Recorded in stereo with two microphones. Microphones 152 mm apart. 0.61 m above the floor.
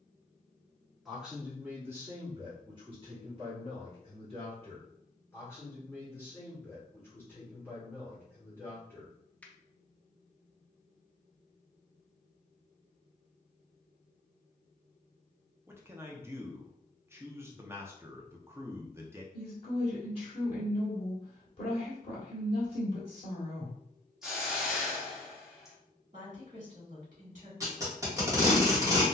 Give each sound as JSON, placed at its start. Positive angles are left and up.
{"t": 1.1, "sound": "a man speaking", "side_deg": 0, "distance_m": 1.5}
{"t": 5.3, "sound": "a man speaking", "side_deg": 15, "distance_m": 1.3}
{"t": 9.4, "sound": "a finger snap", "side_deg": 10, "distance_m": 0.5}
{"t": 15.7, "sound": "a man speaking", "side_deg": -15, "distance_m": 0.6}
{"t": 19.3, "sound": "a woman speaking", "side_deg": 40, "distance_m": 1.8}
{"t": 24.2, "sound": "a hiss", "side_deg": -5, "distance_m": 1.3}
{"t": 26.1, "sound": "a woman speaking", "side_deg": -55, "distance_m": 1.9}
{"t": 27.6, "sound": "tape being pulled", "side_deg": -20, "distance_m": 1.3}